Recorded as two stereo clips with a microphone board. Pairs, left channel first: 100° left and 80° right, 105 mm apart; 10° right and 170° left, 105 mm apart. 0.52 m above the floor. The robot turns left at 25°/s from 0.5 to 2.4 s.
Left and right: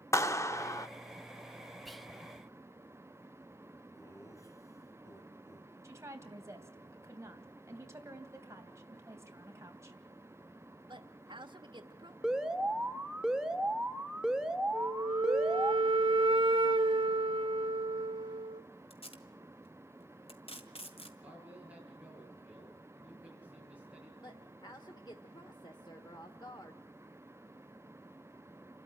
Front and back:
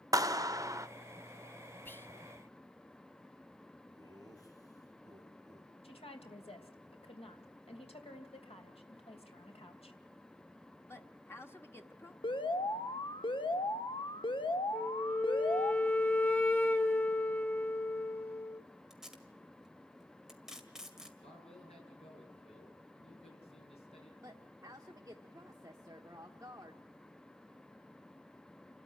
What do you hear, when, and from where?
0.1 s a clap: 140° left, 0.6 m; by 0.9 s 130° left, 0.6 m
1.9 s whispering: 10° left, 0.6 m; by 2.1 s 5° left, 0.6 m
3.9 s laughter: 40° left, 3 m
5.8 s a woman speaking: 15° right, 3 m
10.9 s a woman speaking: 75° right, 1.0 m
12.2 s an alarm: 5° left, 1.1 m
14.7 s a flute: 75° right, 1.4 m
18.9 s tape being pulled: 85° left, 2 m
21.2 s a man speaking: 5° right, 7 m
24.2 s a woman speaking: 125° left, 1.1 m